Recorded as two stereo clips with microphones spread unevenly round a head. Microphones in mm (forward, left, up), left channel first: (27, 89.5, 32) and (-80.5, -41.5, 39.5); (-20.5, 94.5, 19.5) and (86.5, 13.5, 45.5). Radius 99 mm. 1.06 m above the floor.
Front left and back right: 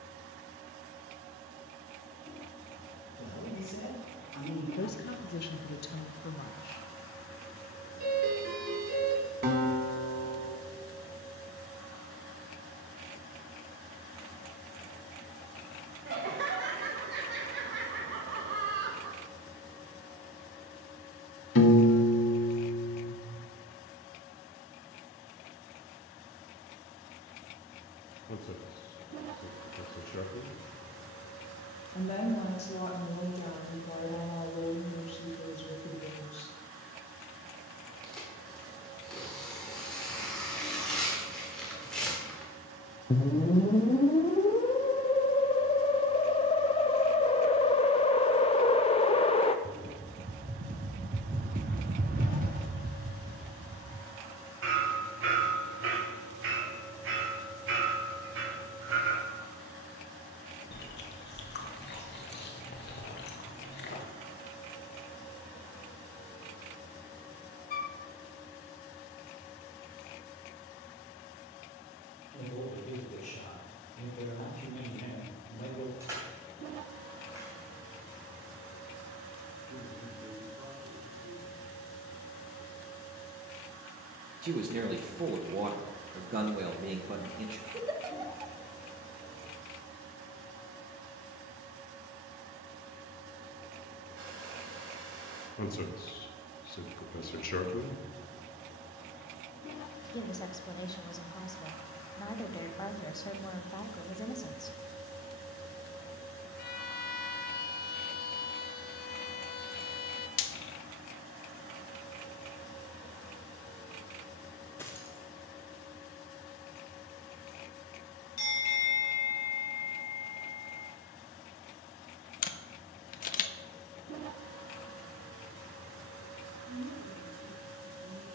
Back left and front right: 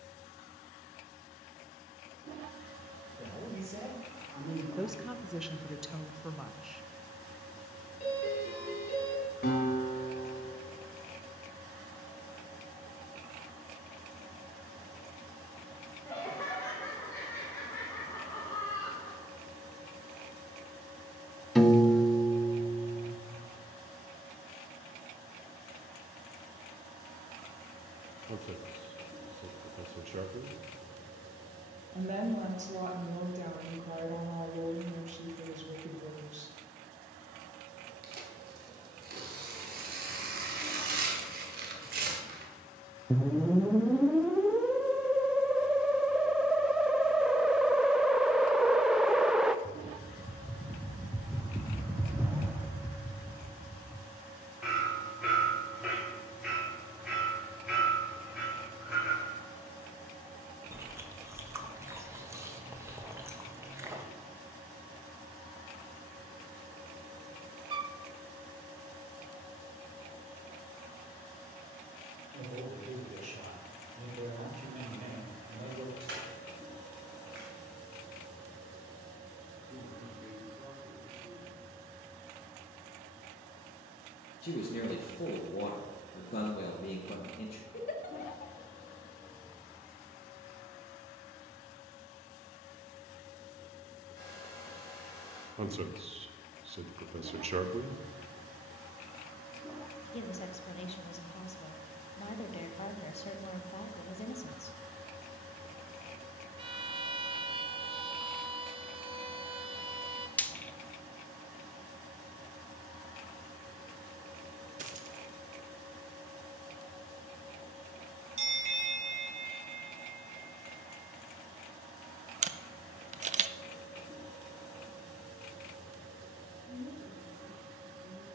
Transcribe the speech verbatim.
Those compositions would atone for much. What's that? That's a shepherd? And then Lancelot kneeled down and cried on our Lord mercy for his wicked ways. A bolt is easily shot, and if there are not too many men, you might go... She was nearly full of water, her gunwale being but an inch. Nonsense, said Professor sharply. To give this explanation was impossible. Neither dared Arthur assert more emphatically his innocence.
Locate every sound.
3.2 s a man speaking: 40° left, 4.5 m; by 4.7 s 20° left, 3.5 m
4.8 s a woman speaking: 55° left, 0.7 m
8.0 s a doorbell: 165° right, 4 m
9.4 s a guitar: 165° right, 1.9 m
16.1 s laughter: 145° right, 1.0 m
21.6 s a piano: 55° left, 1.2 m
28.3 s a man speaking: 5° left, 0.6 m
31.9 s a woman speaking: straight ahead, 1.6 m
38.0 s tearing paper: 35° right, 1.5 m
43.1 s a whoosh: 65° left, 0.7 m
49.6 s a rattle: 100° right, 0.6 m
54.6 s hammering: 125° right, 2 m
60.7 s chewing: 40° left, 1.5 m
67.7 s a flute: 25° left, 0.6 m
72.3 s a man speaking: 5° right, 3 m
76.0 s crushing: 55° right, 3 m
79.7 s a man speaking: 115° right, 3.5 m
84.4 s a man speaking: 170° right, 1.1 m
87.7 s a giggle: 160° left, 1.3 m
94.2 s a hair dryer: 140° right, 3 m
95.6 s a man speaking: 10° left, 1.0 m
100.0 s a woman speaking: 115° left, 1.2 m
106.6 s a violin: 20° left, 1.0 m
110.4 s frying: 60° left, 0.6 m
114.8 s a dropped coin: 30° right, 0.8 m
118.4 s a bell: 5° right, 2.5 m
122.4 s a camera shutter: 5° left, 0.5 m
126.7 s a woman speaking: 120° right, 2.5 m